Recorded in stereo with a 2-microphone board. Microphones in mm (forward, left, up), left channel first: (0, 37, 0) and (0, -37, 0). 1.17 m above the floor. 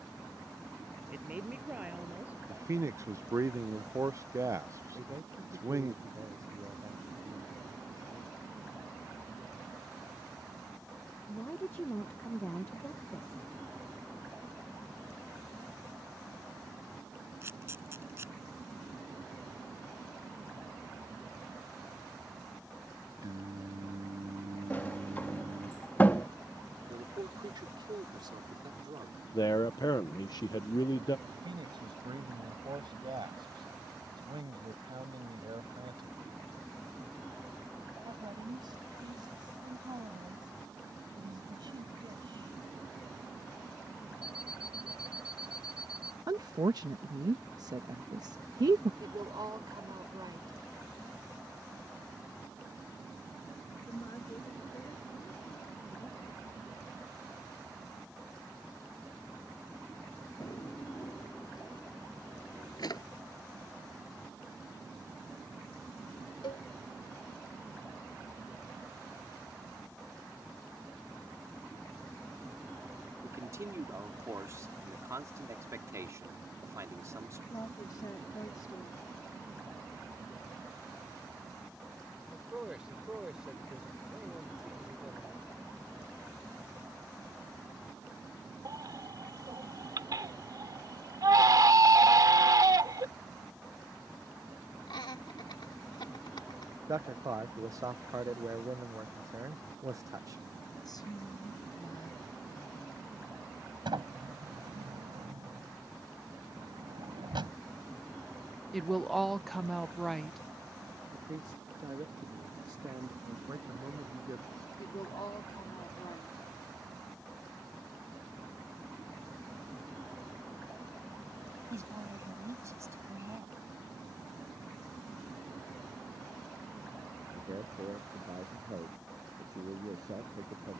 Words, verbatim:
It made me cry almost. The phoenix was breathing in hoarse gasps. Igual o Its tipo wing... de voz do Abaca do Why did you not come down to breakfast? Now the poor creature killed herself with that drug. There, apparently, she had really done... The phoenix was breathing in hoarse gasps. Its wings were pounding the air frantically. At weddings, feasts, and holidays, it is the chief dish. Unfortunately, said Athos, he who... It will all come out right. The market is a very fine one, however. We continued our course in the constant expectation of finding some... Crawford sat quite still. Of course, of course, said the prisoner. Anyone can see he's a gentleman. Doctor Clark, who was soft-hearted where women were concerned, was touched. Two like Phoebe. It will all come out right. The priest directed me to stand and write the moment you hear this. It will all come out right. He's ordered her leeches to her head. I therefore advise and hope that you will yourself take the trouble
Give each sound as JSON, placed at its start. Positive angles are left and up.
{"t": 1.1, "sound": "a woman speaking", "side_deg": -20}
{"t": 2.5, "sound": "a man speaking", "side_deg": -40}
{"t": 5.0, "sound": "a man speaking", "side_deg": -50}
{"t": 11.3, "sound": "a woman speaking", "side_deg": 30}
{"t": 17.4, "sound": "a camera shutter", "side_deg": -35}
{"t": 23.2, "sound": "singing", "side_deg": -55}
{"t": 24.7, "sound": "a sliding door", "side_deg": 25}
{"t": 26.9, "sound": "a man speaking", "side_deg": -80}
{"t": 29.3, "sound": "a man speaking", "side_deg": 60}
{"t": 31.3, "sound": "a man speaking", "side_deg": -90}
{"t": 38.0, "sound": "a woman speaking", "side_deg": -75}
{"t": 44.2, "sound": "an alarm clock", "side_deg": -10}
{"t": 46.3, "sound": "a woman speaking", "side_deg": -60}
{"t": 49.0, "sound": "a woman speaking", "side_deg": -60}
{"t": 53.9, "sound": "a woman speaking", "side_deg": 50}
{"t": 60.4, "sound": "a drawer", "side_deg": 60}
{"t": 66.4, "sound": "a cowbell", "side_deg": 75}
{"t": 73.2, "sound": "a man speaking", "side_deg": -40}
{"t": 77.5, "sound": "a woman speaking", "side_deg": 55}
{"t": 82.3, "sound": "a man speaking", "side_deg": -10}
{"t": 88.7, "sound": "a baby crying", "side_deg": -55}
{"t": 94.9, "sound": "laughter", "side_deg": 85}
{"t": 96.9, "sound": "a man speaking", "side_deg": -45}
{"t": 100.8, "sound": "a woman speaking", "side_deg": 60}
{"t": 103.8, "sound": "a sliding door", "side_deg": -85}
{"t": 108.7, "sound": "a woman speaking", "side_deg": 0}
{"t": 111.1, "sound": "a man speaking", "side_deg": -55}
{"t": 113.5, "sound": "a man speaking", "side_deg": -50}
{"t": 114.8, "sound": "a woman speaking", "side_deg": 80}
{"t": 121.7, "sound": "a woman speaking", "side_deg": -40}
{"t": 127.3, "sound": "a man speaking", "side_deg": -55}